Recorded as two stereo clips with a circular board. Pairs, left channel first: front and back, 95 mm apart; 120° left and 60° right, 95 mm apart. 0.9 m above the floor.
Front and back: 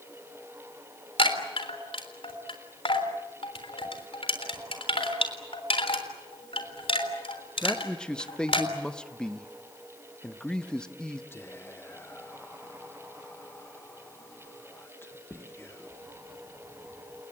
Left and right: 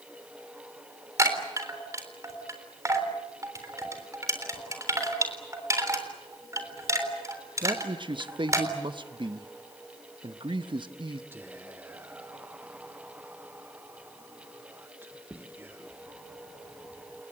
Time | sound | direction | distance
1.2 | a chime | 5° right | 3.5 m
7.6 | a man speaking | 80° right | 0.9 m
11.3 | whispering | 25° right | 0.8 m